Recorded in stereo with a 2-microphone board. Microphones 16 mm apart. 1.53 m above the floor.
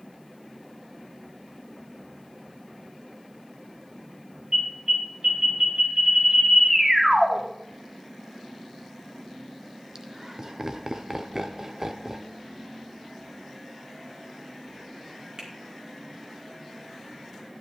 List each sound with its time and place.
4.5 s an alarm: 40° right (ahead or behind), 8 m
9.9 s laughter: 25° right (ahead or behind), 0.9 m
15.4 s a finger snap: 50° right (ahead or behind), 3.5 m